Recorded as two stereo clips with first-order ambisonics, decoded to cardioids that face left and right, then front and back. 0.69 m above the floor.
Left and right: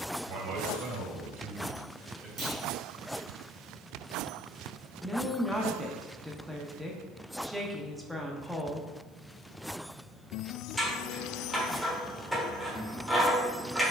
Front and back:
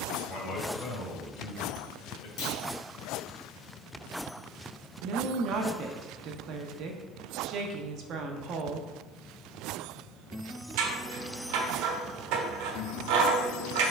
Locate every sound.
0.3 s a man speaking: 70° right, 3 m; by 2.3 s 20° right, 2.5 m
2.4 s a clunk: 15° right, 2 m
5.0 s a woman speaking: straight behind, 0.9 m
10.8 s scissors: straight behind, 1.4 m